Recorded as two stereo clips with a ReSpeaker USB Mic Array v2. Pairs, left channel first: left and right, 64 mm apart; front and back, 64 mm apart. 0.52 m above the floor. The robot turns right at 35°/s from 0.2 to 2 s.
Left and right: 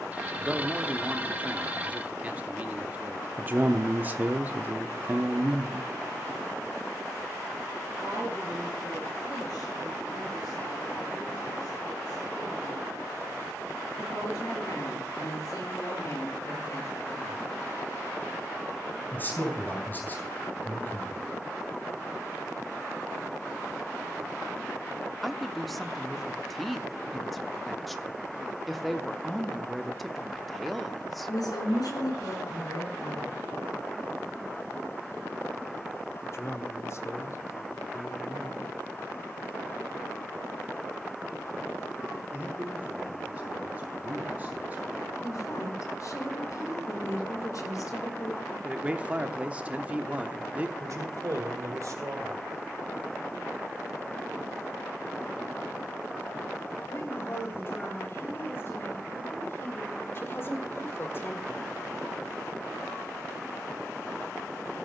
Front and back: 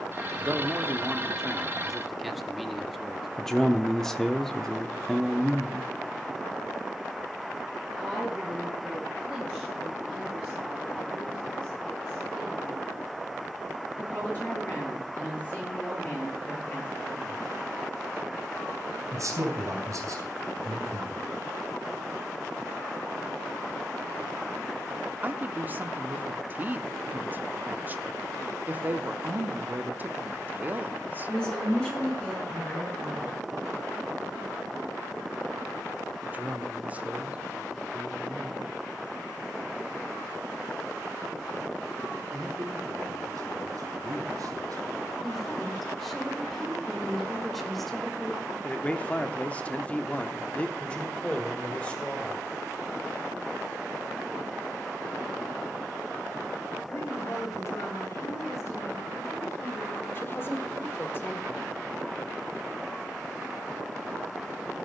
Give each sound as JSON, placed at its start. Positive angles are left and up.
{"t": 0.4, "sound": "a man speaking", "azimuth_deg": -145, "distance_m": 0.9}
{"t": 3.4, "sound": "a man speaking", "azimuth_deg": -75, "distance_m": 0.7}
{"t": 8.0, "sound": "a woman speaking", "azimuth_deg": 75, "distance_m": 8.5}
{"t": 14.0, "sound": "a woman speaking", "azimuth_deg": 65, "distance_m": 8.5}
{"t": 19.1, "sound": "a man speaking", "azimuth_deg": 150, "distance_m": 3.5}
{"t": 25.2, "sound": "a woman speaking", "azimuth_deg": 175, "distance_m": 0.7}
{"t": 31.3, "sound": "a woman speaking", "azimuth_deg": 80, "distance_m": 6.0}
{"t": 36.2, "sound": "a man speaking", "azimuth_deg": 120, "distance_m": 1.3}
{"t": 42.3, "sound": "a man speaking", "azimuth_deg": -155, "distance_m": 4.5}
{"t": 45.2, "sound": "a woman speaking", "azimuth_deg": 90, "distance_m": 2.5}
{"t": 48.6, "sound": "a man speaking", "azimuth_deg": -45, "distance_m": 0.9}
{"t": 50.8, "sound": "a man speaking", "azimuth_deg": -70, "distance_m": 2.0}
{"t": 56.9, "sound": "a woman speaking", "azimuth_deg": 40, "distance_m": 3.0}
{"t": 60.1, "sound": "a woman speaking", "azimuth_deg": 45, "distance_m": 1.6}